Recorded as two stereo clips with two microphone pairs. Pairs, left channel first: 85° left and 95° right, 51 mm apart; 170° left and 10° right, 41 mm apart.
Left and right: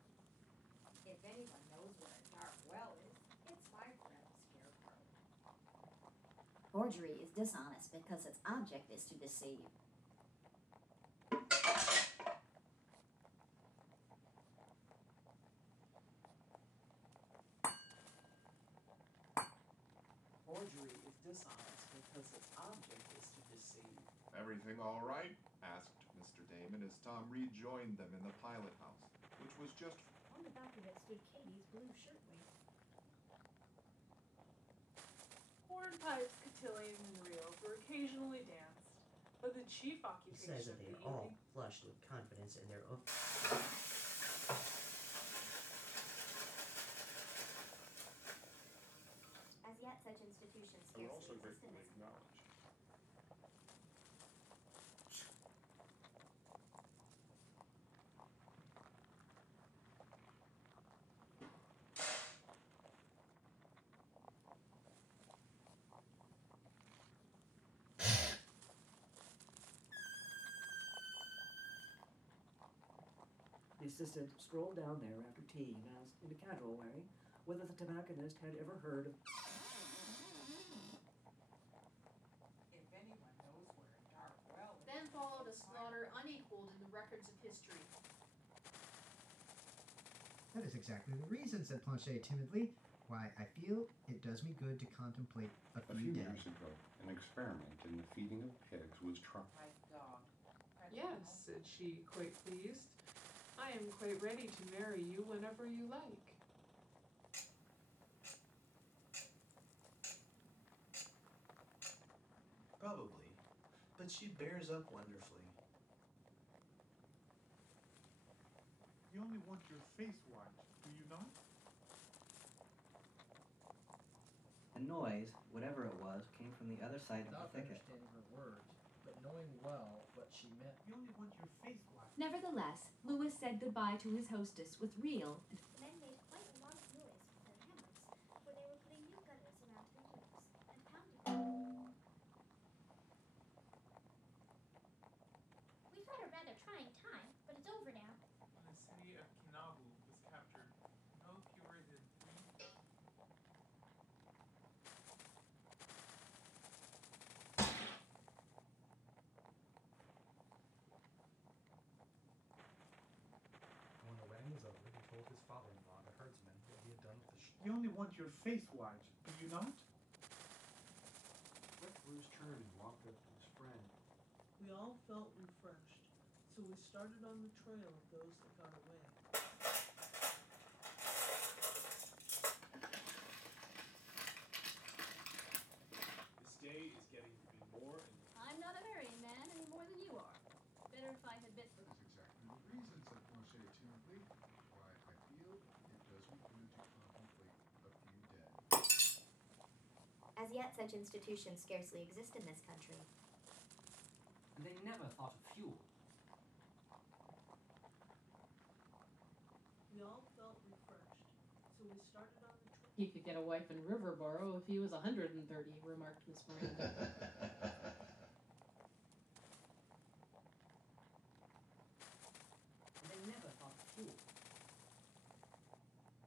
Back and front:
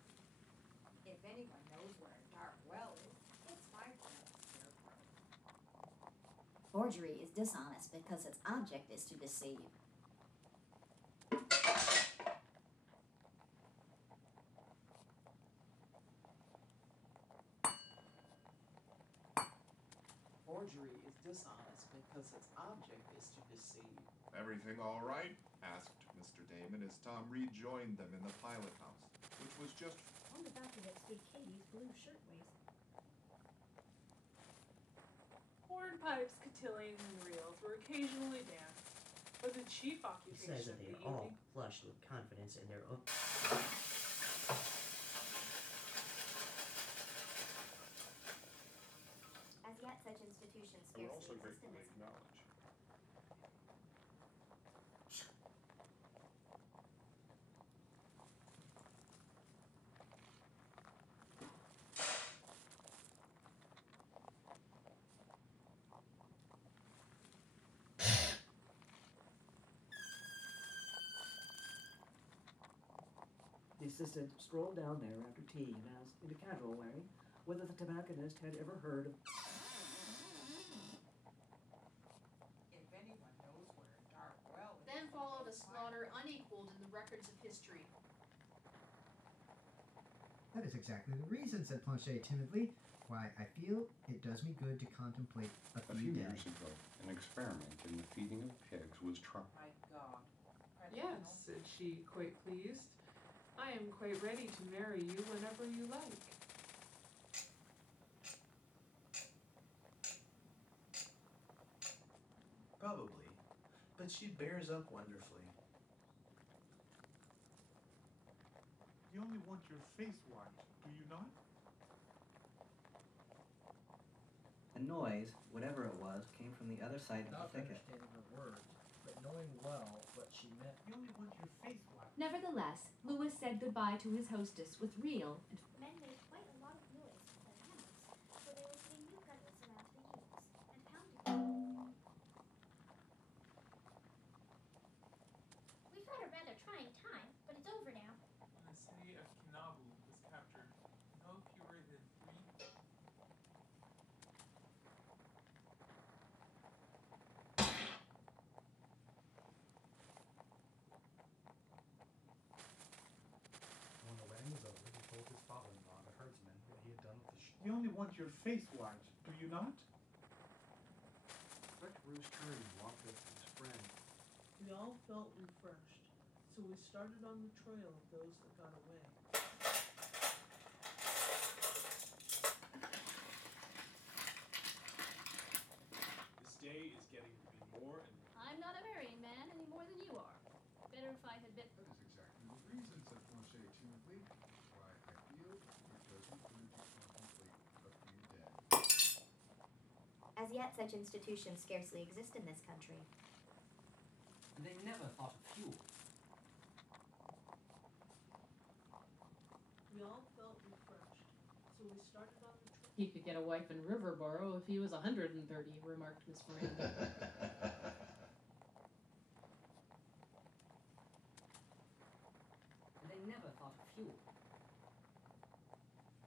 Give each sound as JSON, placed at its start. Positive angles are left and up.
{"t": 1.1, "sound": "a woman speaking", "azimuth_deg": 80, "distance_m": 1.4}
{"t": 6.7, "sound": "a woman speaking", "azimuth_deg": 80, "distance_m": 0.9}
{"t": 11.3, "sound": "crumpling", "azimuth_deg": -150, "distance_m": 1.2}
{"t": 17.6, "sound": "a chime", "azimuth_deg": 95, "distance_m": 0.8}
{"t": 20.5, "sound": "a woman speaking", "azimuth_deg": 50, "distance_m": 1.2}
{"t": 24.3, "sound": "a man speaking", "azimuth_deg": 95, "distance_m": 0.8}
{"t": 30.3, "sound": "a woman speaking", "azimuth_deg": -135, "distance_m": 1.1}
{"t": 35.7, "sound": "a woman speaking", "azimuth_deg": 60, "distance_m": 1.3}
{"t": 40.3, "sound": "a man speaking", "azimuth_deg": -40, "distance_m": 1.3}
{"t": 43.1, "sound": "frying", "azimuth_deg": 115, "distance_m": 0.9}
{"t": 49.6, "sound": "a woman speaking", "azimuth_deg": 80, "distance_m": 1.8}
{"t": 50.9, "sound": "a man speaking", "azimuth_deg": -70, "distance_m": 0.8}
{"t": 55.1, "sound": "a sneeze", "azimuth_deg": 120, "distance_m": 2.5}
{"t": 61.4, "sound": "a crack", "azimuth_deg": 140, "distance_m": 0.8}
{"t": 68.0, "sound": "breathing", "azimuth_deg": -65, "distance_m": 1.0}
{"t": 69.9, "sound": "a squeak", "azimuth_deg": 80, "distance_m": 1.5}
{"t": 73.8, "sound": "a man speaking", "azimuth_deg": 180, "distance_m": 0.9}
{"t": 79.2, "sound": "a cupboard door", "azimuth_deg": 45, "distance_m": 0.7}
{"t": 82.7, "sound": "a woman speaking", "azimuth_deg": 125, "distance_m": 2.0}
{"t": 84.9, "sound": "a woman speaking", "azimuth_deg": 95, "distance_m": 1.5}
{"t": 90.5, "sound": "a man speaking", "azimuth_deg": -25, "distance_m": 1.2}
{"t": 95.9, "sound": "a man speaking", "azimuth_deg": 90, "distance_m": 1.0}
{"t": 99.5, "sound": "a woman speaking", "azimuth_deg": 155, "distance_m": 1.7}
{"t": 100.9, "sound": "a woman speaking", "azimuth_deg": -35, "distance_m": 1.1}
{"t": 107.3, "sound": "ticking", "azimuth_deg": 60, "distance_m": 1.1}
{"t": 112.8, "sound": "a man speaking", "azimuth_deg": 165, "distance_m": 1.8}
{"t": 119.1, "sound": "a man speaking", "azimuth_deg": 105, "distance_m": 0.8}
{"t": 124.7, "sound": "a man speaking", "azimuth_deg": 95, "distance_m": 1.0}
{"t": 127.3, "sound": "a man speaking", "azimuth_deg": -160, "distance_m": 1.9}
{"t": 130.8, "sound": "a man speaking", "azimuth_deg": 140, "distance_m": 2.5}
{"t": 132.2, "sound": "a woman speaking", "azimuth_deg": 25, "distance_m": 0.8}
{"t": 135.7, "sound": "a woman speaking", "azimuth_deg": 160, "distance_m": 1.6}
{"t": 141.3, "sound": "a snare drum", "azimuth_deg": 125, "distance_m": 1.3}
{"t": 145.9, "sound": "a woman speaking", "azimuth_deg": -160, "distance_m": 1.3}
{"t": 148.6, "sound": "a woman speaking", "azimuth_deg": 135, "distance_m": 2.0}
{"t": 152.6, "sound": "a cowbell", "azimuth_deg": 125, "distance_m": 2.0}
{"t": 157.6, "sound": "a gunshot", "azimuth_deg": 65, "distance_m": 1.2}
{"t": 164.0, "sound": "a man speaking", "azimuth_deg": -35, "distance_m": 1.5}
{"t": 167.6, "sound": "a man speaking", "azimuth_deg": -170, "distance_m": 1.2}
{"t": 171.8, "sound": "a man speaking", "azimuth_deg": 130, "distance_m": 2.0}
{"t": 174.6, "sound": "a woman speaking", "azimuth_deg": 30, "distance_m": 1.3}
{"t": 179.3, "sound": "cutlery clinking", "azimuth_deg": 95, "distance_m": 0.9}
{"t": 182.6, "sound": "crumpling", "azimuth_deg": 150, "distance_m": 1.0}
{"t": 186.4, "sound": "a man speaking", "azimuth_deg": 75, "distance_m": 1.1}
{"t": 188.3, "sound": "a woman speaking", "azimuth_deg": 90, "distance_m": 0.9}
{"t": 191.8, "sound": "a man speaking", "azimuth_deg": 155, "distance_m": 2.0}
{"t": 198.7, "sound": "breaking glass", "azimuth_deg": 65, "distance_m": 1.0}
{"t": 200.4, "sound": "a woman speaking", "azimuth_deg": -165, "distance_m": 0.9}
{"t": 204.6, "sound": "a man speaking", "azimuth_deg": 125, "distance_m": 2.0}
{"t": 209.9, "sound": "a woman speaking", "azimuth_deg": 130, "distance_m": 1.5}
{"t": 213.0, "sound": "a woman speaking", "azimuth_deg": 85, "distance_m": 0.8}
{"t": 216.5, "sound": "laughter", "azimuth_deg": 40, "distance_m": 1.5}
{"t": 223.0, "sound": "a man speaking", "azimuth_deg": 120, "distance_m": 2.0}